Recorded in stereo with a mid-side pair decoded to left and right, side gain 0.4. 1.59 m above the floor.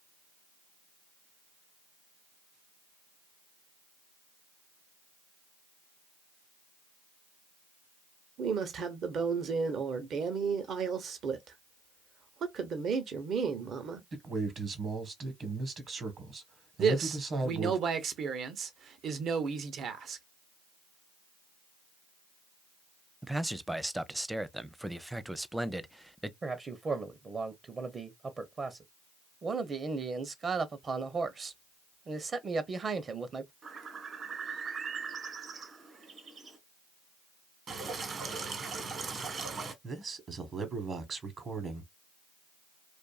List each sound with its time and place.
8.4 s a woman speaking: 65° right, 0.8 m
14.1 s a man speaking: 55° right, 1.2 m
16.8 s a man speaking: 65° right, 0.7 m
23.2 s a man speaking: 5° right, 0.5 m
26.4 s a man speaking: 40° right, 0.7 m
29.4 s a man speaking: 45° right, 0.7 m
33.6 s a bird: 50° right, 1.3 m
37.7 s dripping: 55° right, 1.2 m
39.8 s a man speaking: 50° right, 1.0 m